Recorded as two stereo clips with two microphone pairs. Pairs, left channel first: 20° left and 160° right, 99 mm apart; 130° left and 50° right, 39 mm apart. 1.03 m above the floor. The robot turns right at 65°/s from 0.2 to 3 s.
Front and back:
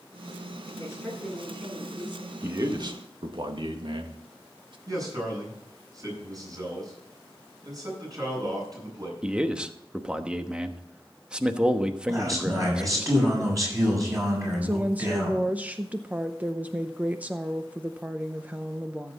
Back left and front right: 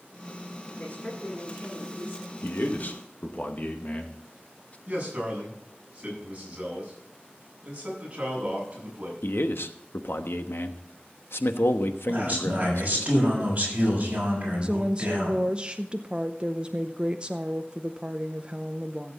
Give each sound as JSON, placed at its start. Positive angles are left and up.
{"t": 0.8, "sound": "a man speaking", "azimuth_deg": 70, "distance_m": 7.5}
{"t": 2.4, "sound": "a man speaking", "azimuth_deg": 140, "distance_m": 1.6}
{"t": 4.9, "sound": "a man speaking", "azimuth_deg": -110, "distance_m": 7.0}
{"t": 9.2, "sound": "a man speaking", "azimuth_deg": 120, "distance_m": 1.1}
{"t": 12.1, "sound": "a man speaking", "azimuth_deg": -105, "distance_m": 7.5}
{"t": 14.6, "sound": "a woman speaking", "azimuth_deg": -95, "distance_m": 0.6}